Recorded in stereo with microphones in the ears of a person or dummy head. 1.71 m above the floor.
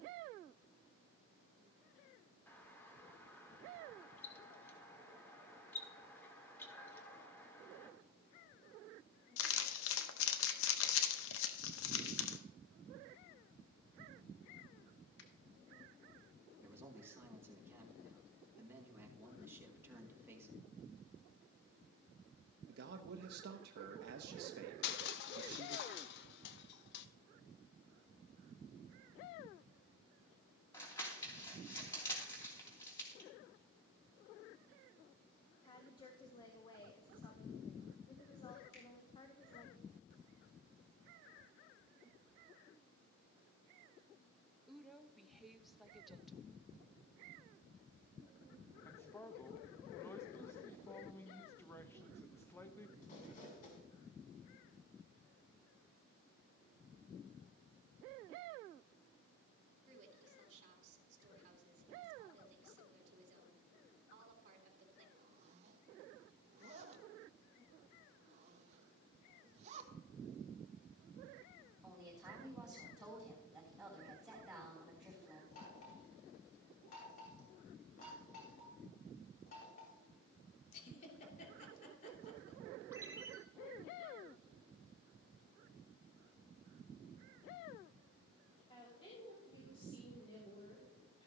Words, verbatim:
God would have stopped her as she spake, but she was... Padma jerked his leg away as he saw me moving, with the result that only part of his leg... Udo behaves like a gentleman. At Sparkle, when I was supposed to be following his directions, it was slightly... Ruin he saw shops, storehouses, and small buildings similar to his own, all a part of the plan. Only a timely rustle told him that the other had sat down on a driftwood log. Have any of you seen Nibbler?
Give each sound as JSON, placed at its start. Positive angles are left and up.
{"t": 2.5, "sound": "a doorbell", "side_deg": 10, "distance_m": 1.6}
{"t": 9.4, "sound": "crumpling", "side_deg": 80, "distance_m": 1.0}
{"t": 15.2, "sound": "a finger snap", "side_deg": 75, "distance_m": 1.1}
{"t": 16.6, "sound": "a man speaking", "side_deg": -20, "distance_m": 2.0}
{"t": 22.7, "sound": "a man speaking", "side_deg": -65, "distance_m": 0.8}
{"t": 24.8, "sound": "crushing", "side_deg": 60, "distance_m": 0.7}
{"t": 30.7, "sound": "crumpling", "side_deg": 15, "distance_m": 2.5}
{"t": 35.6, "sound": "a woman speaking", "side_deg": 35, "distance_m": 0.9}
{"t": 38.7, "sound": "a finger snap", "side_deg": 80, "distance_m": 4.5}
{"t": 44.7, "sound": "a woman speaking", "side_deg": -5, "distance_m": 0.8}
{"t": 48.9, "sound": "a man speaking", "side_deg": 20, "distance_m": 0.8}
{"t": 53.0, "sound": "crumpling", "side_deg": 40, "distance_m": 3.0}
{"t": 59.9, "sound": "a woman speaking", "side_deg": -50, "distance_m": 1.9}
{"t": 65.2, "sound": "a zipper", "side_deg": -45, "distance_m": 1.1}
{"t": 71.8, "sound": "a woman speaking", "side_deg": 5, "distance_m": 3.0}
{"t": 75.5, "sound": "knocking", "side_deg": 55, "distance_m": 3.0}
{"t": 80.7, "sound": "a giggle", "side_deg": 40, "distance_m": 2.5}
{"t": 82.9, "sound": "a ringtone", "side_deg": -20, "distance_m": 1.5}
{"t": 88.7, "sound": "a woman speaking", "side_deg": 40, "distance_m": 3.5}